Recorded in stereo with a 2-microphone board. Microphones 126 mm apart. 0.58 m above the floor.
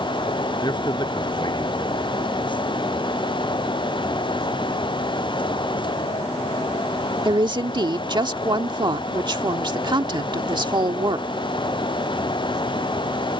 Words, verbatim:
Gift of the country. There is indeed just one thought which forms the content of this whole work.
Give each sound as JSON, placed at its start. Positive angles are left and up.
{"t": 0.6, "sound": "a man speaking", "side_deg": 35}
{"t": 7.2, "sound": "a woman speaking", "side_deg": -40}